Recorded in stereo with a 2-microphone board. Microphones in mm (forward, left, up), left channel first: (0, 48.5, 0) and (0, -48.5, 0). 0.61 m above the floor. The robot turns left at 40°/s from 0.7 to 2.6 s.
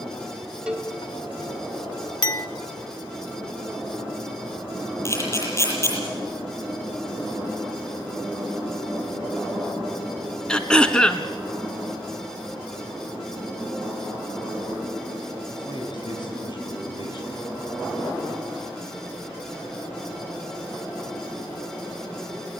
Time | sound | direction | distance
0.7 | a cowbell | 10° right (ahead or behind) | 3 m
2.2 | a clink | 40° left (ahead or behind) | 0.8 m
5.0 | a camera shutter | 30° left (ahead or behind) | 8.5 m
10.5 | throat clearing | 10° left (ahead or behind) | 1.7 m
15.5 | a man speaking | 50° left (ahead or behind) | 5.5 m